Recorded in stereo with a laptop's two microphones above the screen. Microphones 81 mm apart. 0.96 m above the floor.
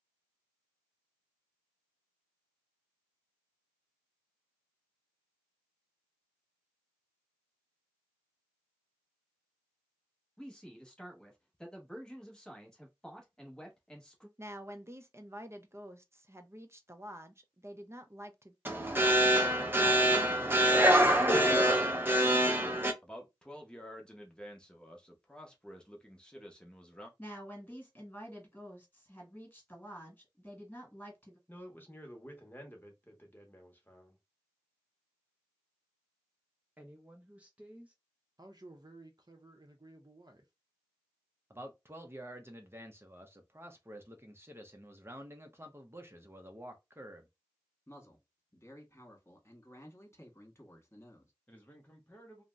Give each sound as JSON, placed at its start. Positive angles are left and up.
{"t": 10.4, "sound": "a man speaking", "side_deg": 10, "distance_m": 0.8}
{"t": 14.4, "sound": "a woman speaking", "side_deg": -35, "distance_m": 0.6}
{"t": 18.6, "sound": "an alarm", "side_deg": -25, "distance_m": 0.6}
{"t": 23.0, "sound": "a man speaking", "side_deg": 10, "distance_m": 0.6}
{"t": 27.2, "sound": "a woman speaking", "side_deg": 20, "distance_m": 1.6}
{"t": 31.5, "sound": "a man speaking", "side_deg": 25, "distance_m": 0.6}
{"t": 36.8, "sound": "a woman speaking", "side_deg": -15, "distance_m": 0.7}
{"t": 38.4, "sound": "a man speaking", "side_deg": -55, "distance_m": 0.6}
{"t": 41.5, "sound": "a man speaking", "side_deg": -30, "distance_m": 0.6}
{"t": 47.9, "sound": "a man speaking", "side_deg": 30, "distance_m": 1.2}
{"t": 51.5, "sound": "a man speaking", "side_deg": 20, "distance_m": 0.6}